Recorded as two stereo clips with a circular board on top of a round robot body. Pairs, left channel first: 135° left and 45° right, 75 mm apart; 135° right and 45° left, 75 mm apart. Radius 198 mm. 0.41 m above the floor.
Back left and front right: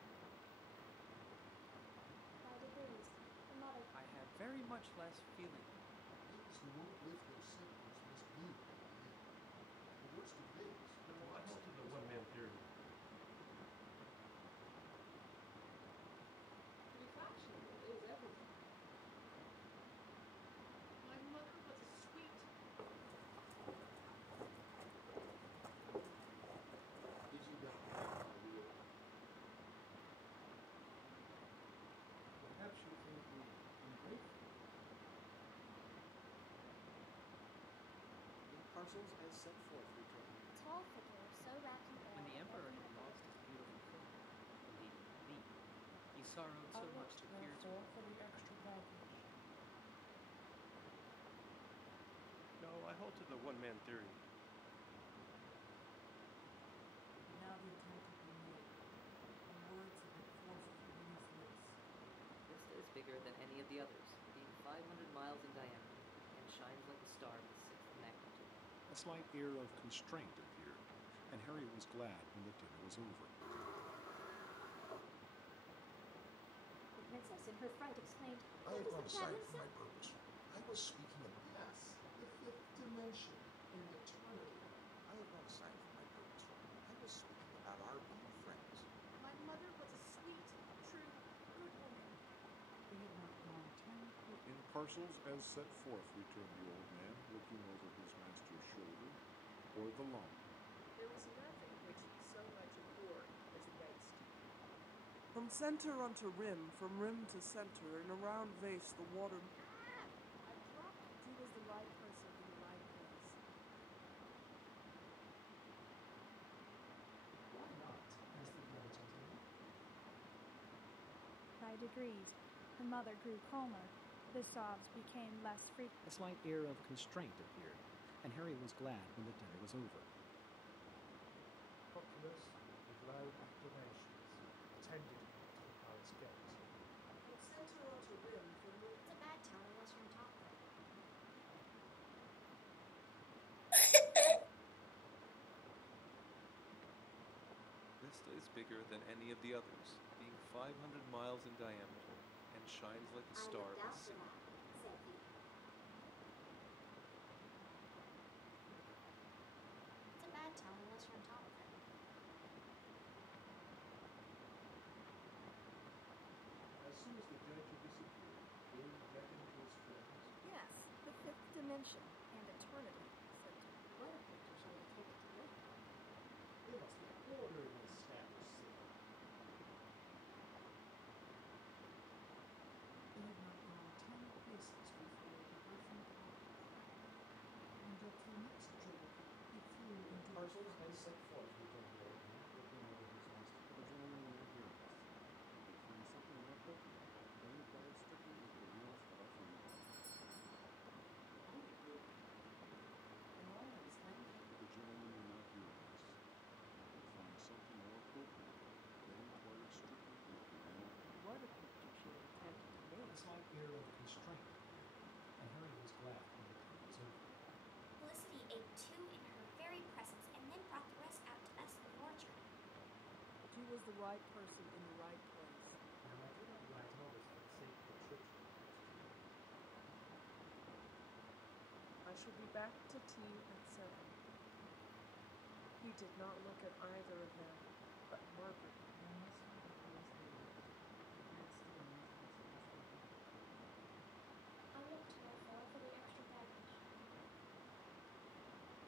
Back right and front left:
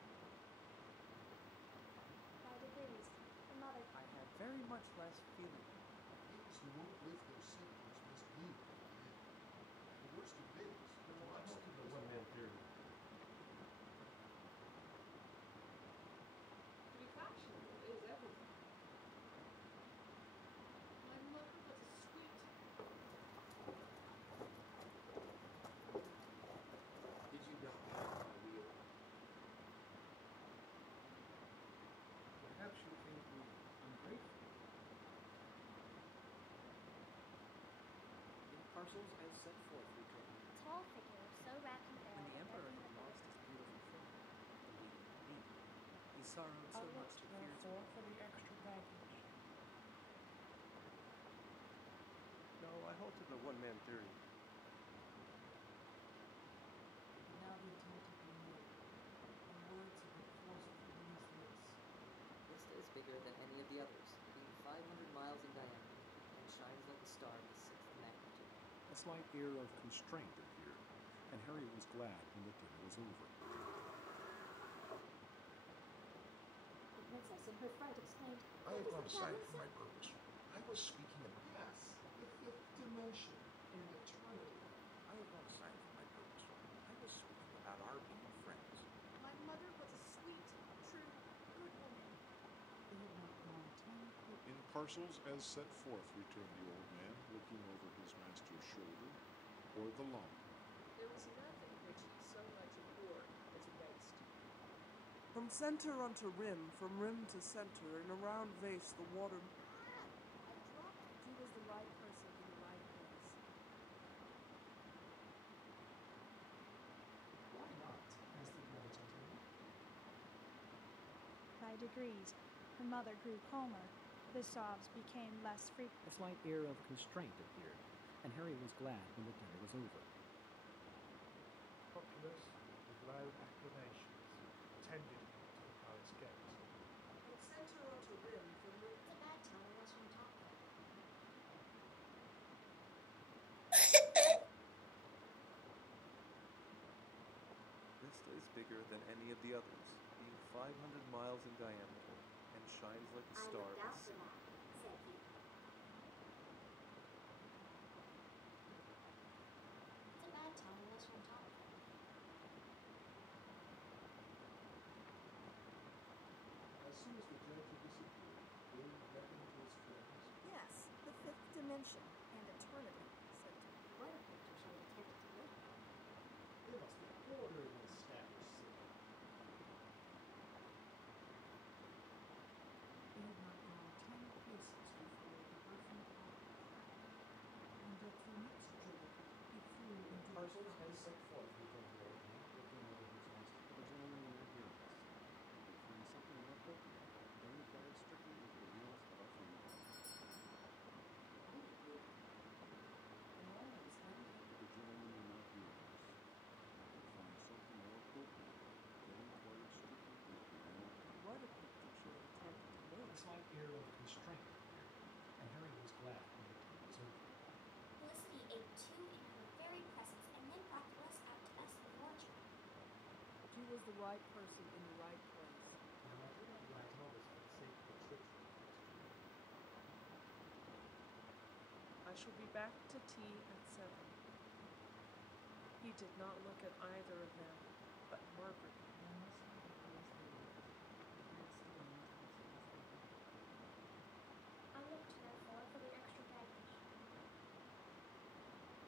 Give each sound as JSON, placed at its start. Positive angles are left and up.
{"t": 2.4, "sound": "a woman speaking", "azimuth_deg": -55, "distance_m": 2.0}
{"t": 3.9, "sound": "a man speaking", "azimuth_deg": -130, "distance_m": 1.1}
{"t": 6.3, "sound": "a man speaking", "azimuth_deg": 125, "distance_m": 4.0}
{"t": 11.1, "sound": "a man speaking", "azimuth_deg": -115, "distance_m": 5.5}
{"t": 16.9, "sound": "a woman speaking", "azimuth_deg": 145, "distance_m": 7.5}
{"t": 21.0, "sound": "a woman speaking", "azimuth_deg": -125, "distance_m": 5.5}
{"t": 22.8, "sound": "breathing", "azimuth_deg": -100, "distance_m": 1.6}
{"t": 27.3, "sound": "a man speaking", "azimuth_deg": -75, "distance_m": 7.5}
{"t": 32.4, "sound": "a man speaking", "azimuth_deg": -65, "distance_m": 8.5}
{"t": 38.5, "sound": "a man speaking", "azimuth_deg": 160, "distance_m": 2.0}
{"t": 40.5, "sound": "a woman speaking", "azimuth_deg": 150, "distance_m": 1.3}
{"t": 42.1, "sound": "a man speaking", "azimuth_deg": 70, "distance_m": 1.7}
{"t": 46.7, "sound": "a woman speaking", "azimuth_deg": 160, "distance_m": 3.0}
{"t": 52.6, "sound": "a man speaking", "azimuth_deg": -130, "distance_m": 1.0}
{"t": 57.3, "sound": "a woman speaking", "azimuth_deg": -165, "distance_m": 4.0}
{"t": 62.5, "sound": "a man speaking", "azimuth_deg": -115, "distance_m": 2.0}
{"t": 68.9, "sound": "a man speaking", "azimuth_deg": -130, "distance_m": 1.1}
{"t": 73.4, "sound": "a sliding door", "azimuth_deg": 175, "distance_m": 5.0}
{"t": 77.0, "sound": "a woman speaking", "azimuth_deg": 55, "distance_m": 2.0}
{"t": 78.7, "sound": "a man speaking", "azimuth_deg": 115, "distance_m": 3.0}
{"t": 81.4, "sound": "a woman speaking", "azimuth_deg": 115, "distance_m": 5.5}
{"t": 85.1, "sound": "a man speaking", "azimuth_deg": -20, "distance_m": 1.4}
{"t": 89.2, "sound": "a woman speaking", "azimuth_deg": -90, "distance_m": 2.0}
{"t": 92.9, "sound": "a woman speaking", "azimuth_deg": 30, "distance_m": 1.3}
{"t": 94.5, "sound": "a man speaking", "azimuth_deg": -45, "distance_m": 1.6}
{"t": 101.0, "sound": "a woman speaking", "azimuth_deg": -175, "distance_m": 2.5}
{"t": 105.3, "sound": "a woman speaking", "azimuth_deg": -90, "distance_m": 1.0}
{"t": 109.6, "sound": "a woman speaking", "azimuth_deg": -120, "distance_m": 1.8}
{"t": 111.2, "sound": "a woman speaking", "azimuth_deg": -90, "distance_m": 1.0}
{"t": 117.5, "sound": "a man speaking", "azimuth_deg": 140, "distance_m": 6.0}
{"t": 121.6, "sound": "a woman speaking", "azimuth_deg": 165, "distance_m": 0.8}
{"t": 126.0, "sound": "a man speaking", "azimuth_deg": 55, "distance_m": 0.7}
{"t": 131.9, "sound": "a man speaking", "azimuth_deg": 115, "distance_m": 3.0}
{"t": 137.2, "sound": "a woman speaking", "azimuth_deg": 125, "distance_m": 7.0}
{"t": 139.0, "sound": "a woman speaking", "azimuth_deg": -135, "distance_m": 3.5}
{"t": 143.7, "sound": "a baby crying", "azimuth_deg": 100, "distance_m": 0.7}
{"t": 148.0, "sound": "a man speaking", "azimuth_deg": 45, "distance_m": 1.4}
{"t": 153.3, "sound": "a woman speaking", "azimuth_deg": 105, "distance_m": 6.5}
{"t": 160.1, "sound": "a woman speaking", "azimuth_deg": -135, "distance_m": 3.5}
{"t": 166.8, "sound": "a man speaking", "azimuth_deg": -110, "distance_m": 6.5}
{"t": 170.4, "sound": "a woman speaking", "azimuth_deg": -100, "distance_m": 0.9}
{"t": 173.8, "sound": "a woman speaking", "azimuth_deg": 135, "distance_m": 5.5}
{"t": 176.7, "sound": "a man speaking", "azimuth_deg": -100, "distance_m": 8.5}
{"t": 183.2, "sound": "a woman speaking", "azimuth_deg": 155, "distance_m": 5.5}
{"t": 190.1, "sound": "a man speaking", "azimuth_deg": 155, "distance_m": 4.0}
{"t": 193.7, "sound": "a man speaking", "azimuth_deg": -40, "distance_m": 0.8}
{"t": 199.7, "sound": "a doorbell", "azimuth_deg": -100, "distance_m": 8.0}
{"t": 201.5, "sound": "a woman speaking", "azimuth_deg": -145, "distance_m": 5.0}
{"t": 204.5, "sound": "a man speaking", "azimuth_deg": -125, "distance_m": 1.2}
{"t": 211.0, "sound": "a woman speaking", "azimuth_deg": 10, "distance_m": 1.7}
{"t": 213.1, "sound": "a man speaking", "azimuth_deg": 120, "distance_m": 5.0}
{"t": 218.0, "sound": "a woman speaking", "azimuth_deg": -135, "distance_m": 5.5}
{"t": 223.5, "sound": "a woman speaking", "azimuth_deg": -90, "distance_m": 0.8}
{"t": 226.0, "sound": "a man speaking", "azimuth_deg": -100, "distance_m": 10.0}
{"t": 232.1, "sound": "a woman speaking", "azimuth_deg": 140, "distance_m": 1.7}
{"t": 238.9, "sound": "a woman speaking", "azimuth_deg": 90, "distance_m": 5.5}
{"t": 244.7, "sound": "a woman speaking", "azimuth_deg": -65, "distance_m": 9.0}